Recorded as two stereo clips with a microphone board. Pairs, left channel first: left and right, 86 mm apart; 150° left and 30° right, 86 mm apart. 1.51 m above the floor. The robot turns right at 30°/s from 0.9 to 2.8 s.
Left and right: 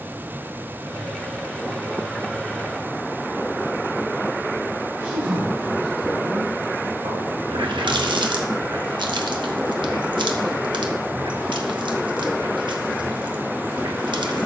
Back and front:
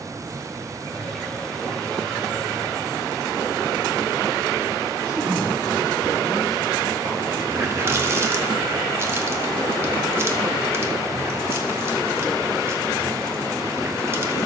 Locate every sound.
5.0 s a man speaking: 85° right, 2 m
7.5 s a running tap: 85° right, 1.3 m